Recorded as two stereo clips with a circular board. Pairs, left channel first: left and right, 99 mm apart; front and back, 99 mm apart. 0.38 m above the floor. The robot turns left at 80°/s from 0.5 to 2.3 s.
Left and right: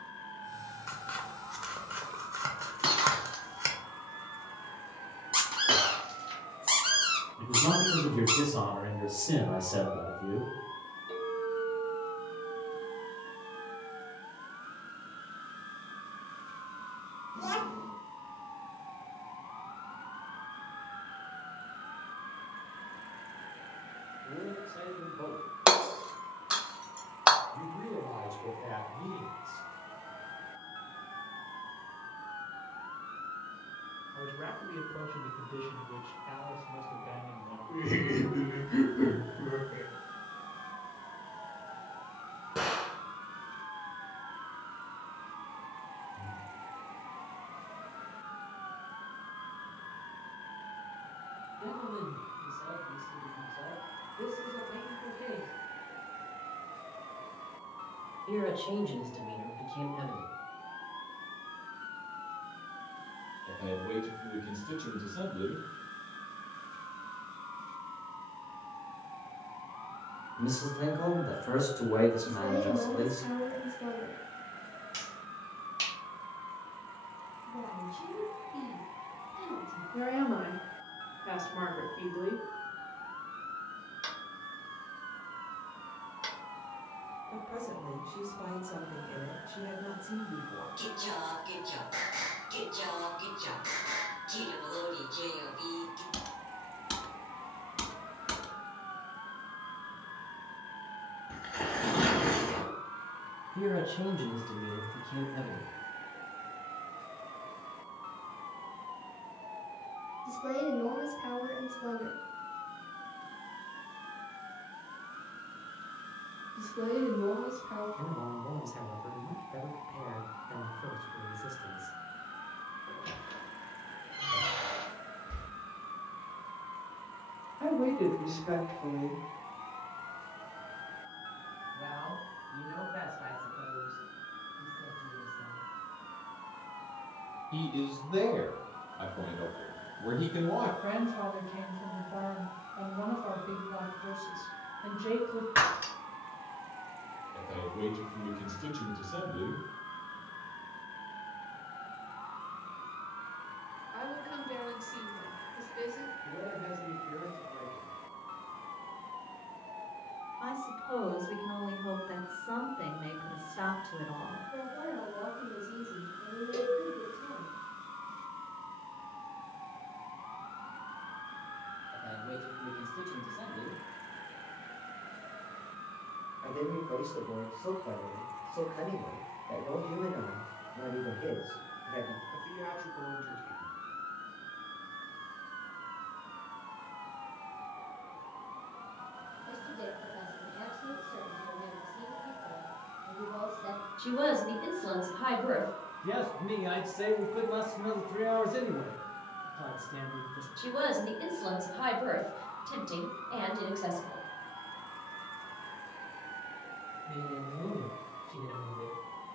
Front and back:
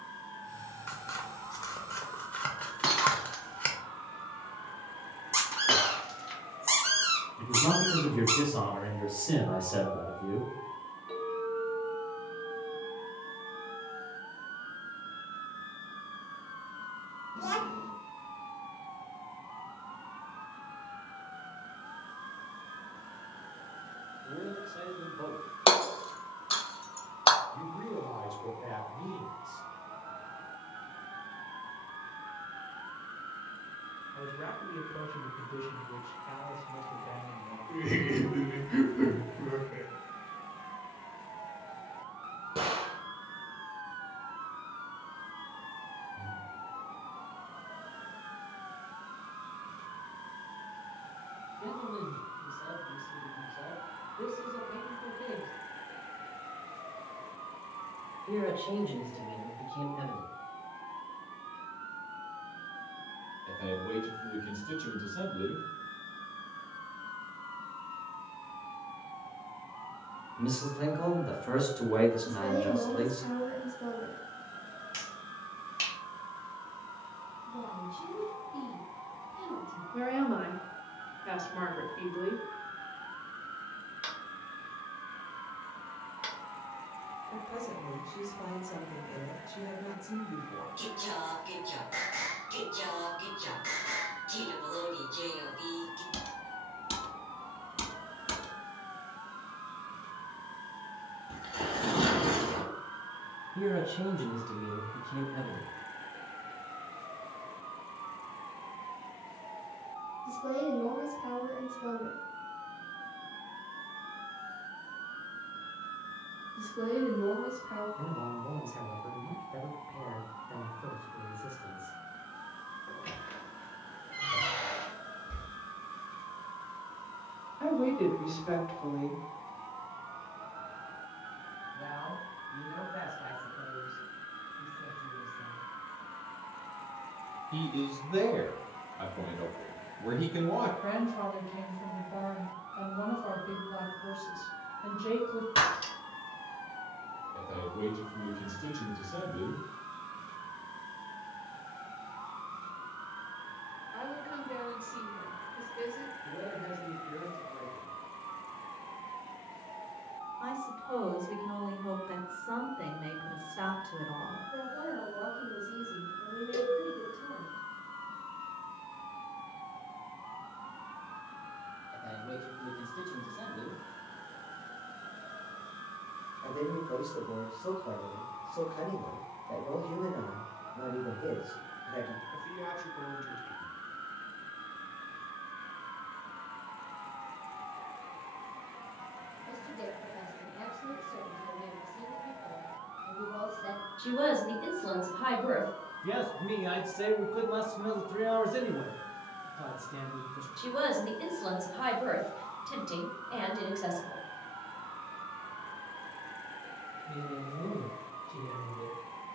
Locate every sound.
0.9 s scissors: 50° left, 0.5 m; by 3.8 s 65° right, 0.5 m
2.8 s breaking glass: 85° right, 1.6 m
5.3 s a squeak: 115° right, 1.3 m
7.4 s a man speaking: 75° right, 1.6 m
11.1 s a clink: 90° right, 2 m
17.4 s a child speaking: 50° left, 0.6 m
24.2 s a man speaking: 120° left, 0.8 m
25.7 s hammering: 10° right, 0.6 m
27.5 s a man speaking: 100° right, 1.5 m
34.1 s a man speaking: 30° right, 0.9 m
37.7 s laughter: 80° left, 0.9 m
42.5 s a gunshot: 175° right, 0.6 m
46.2 s breathing: 100° left, 0.8 m
51.6 s a man speaking: 55° right, 1.2 m
58.3 s a man speaking: 160° left, 0.9 m
63.5 s a man speaking: 110° right, 2 m
70.4 s a man speaking: 75° left, 0.9 m
72.2 s a woman speaking: 35° left, 1.4 m
74.9 s a finger snap: 130° right, 1.7 m
77.5 s a woman speaking: 5° left, 1.9 m
79.9 s a woman speaking: 85° left, 1.1 m
84.0 s tapping: 115° right, 1.3 m
87.3 s a woman speaking: 35° left, 1.1 m
90.8 s singing: 115° right, 1.5 m
96.1 s typing on a keyboard: 5° left, 1.0 m
101.3 s tearing paper: 10° left, 1.1 m
103.5 s a man speaking: 125° right, 1.8 m
110.2 s a woman speaking: 5° left, 1.7 m
116.6 s a woman speaking: 130° right, 1.4 m
118.0 s a man speaking: straight behind, 0.8 m
122.9 s a squeak: 70° right, 0.8 m
125.3 s a door slam: 100° right, 2 m
127.6 s a woman speaking: 80° right, 1.6 m
131.7 s a woman speaking: 25° right, 1.9 m
137.5 s a man speaking: 125° right, 1.8 m
140.8 s a woman speaking: 50° right, 1.6 m
145.6 s breaking glass: 20° right, 1.2 m
147.3 s a man speaking: 10° left, 1.2 m
153.9 s a woman speaking: 150° right, 1.1 m
156.2 s a man speaking: 50° left, 1.0 m
160.4 s a woman speaking: 145° left, 0.8 m
164.5 s a woman speaking: 45° right, 1.5 m
166.5 s a cowbell: 115° right, 1.7 m
171.9 s a man speaking: 70° right, 1.6 m
176.4 s a man speaking: 25° left, 1.2 m
182.3 s a man speaking: 90° right, 0.8 m
189.5 s a woman speaking: 95° right, 1.9 m
194.0 s a woman speaking: 40° left, 0.9 m
196.0 s a man speaking: 120° right, 1.9 m
200.6 s a woman speaking: 100° right, 1.6 m
207.1 s a man speaking: 15° left, 1.7 m